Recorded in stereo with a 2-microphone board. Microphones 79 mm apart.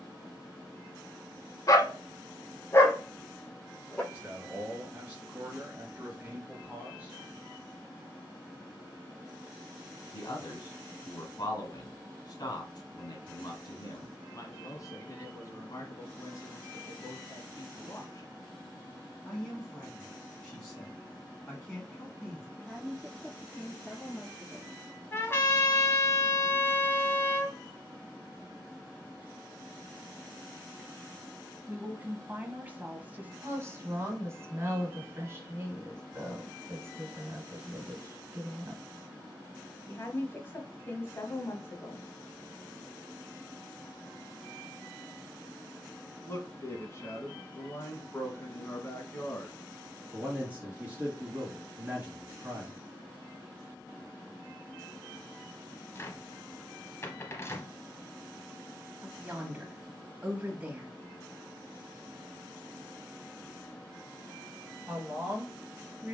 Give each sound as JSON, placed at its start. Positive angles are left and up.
{"t": 1.7, "sound": "a dog barking", "side_deg": 45, "distance_m": 0.8}
{"t": 4.1, "sound": "a man speaking", "side_deg": -25, "distance_m": 1.3}
{"t": 10.1, "sound": "a man speaking", "side_deg": 55, "distance_m": 2.5}
{"t": 14.3, "sound": "a man speaking", "side_deg": 45, "distance_m": 1.7}
{"t": 19.2, "sound": "a man speaking", "side_deg": 5, "distance_m": 2.0}
{"t": 22.6, "sound": "a woman speaking", "side_deg": 20, "distance_m": 1.4}
{"t": 25.1, "sound": "a trumpet", "side_deg": 30, "distance_m": 1.0}
{"t": 31.7, "sound": "a woman speaking", "side_deg": -20, "distance_m": 1.1}
{"t": 33.4, "sound": "a woman speaking", "side_deg": -30, "distance_m": 1.7}
{"t": 39.9, "sound": "a woman speaking", "side_deg": 30, "distance_m": 1.1}
{"t": 46.2, "sound": "a man speaking", "side_deg": 30, "distance_m": 1.6}
{"t": 50.1, "sound": "a man speaking", "side_deg": -20, "distance_m": 2.0}
{"t": 56.0, "sound": "a cupboard door", "side_deg": 35, "distance_m": 0.8}
{"t": 59.0, "sound": "a woman speaking", "side_deg": -20, "distance_m": 1.0}
{"t": 64.9, "sound": "a woman speaking", "side_deg": -20, "distance_m": 1.6}